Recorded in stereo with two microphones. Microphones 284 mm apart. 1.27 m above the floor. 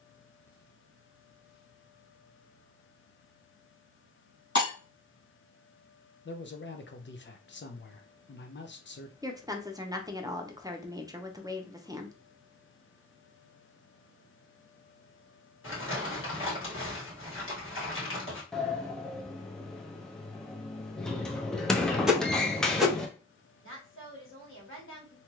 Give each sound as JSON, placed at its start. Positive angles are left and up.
{"t": 4.5, "sound": "breaking glass", "side_deg": 50, "distance_m": 1.7}
{"t": 6.2, "sound": "a man speaking", "side_deg": 40, "distance_m": 0.5}
{"t": 9.2, "sound": "a woman speaking", "side_deg": -15, "distance_m": 0.5}
{"t": 15.6, "sound": "crumpling", "side_deg": 45, "distance_m": 1.5}
{"t": 18.5, "sound": "a sliding door", "side_deg": 5, "distance_m": 0.5}
{"t": 22.1, "sound": "a whoosh", "side_deg": 0, "distance_m": 0.7}
{"t": 23.6, "sound": "a woman speaking", "side_deg": 45, "distance_m": 1.5}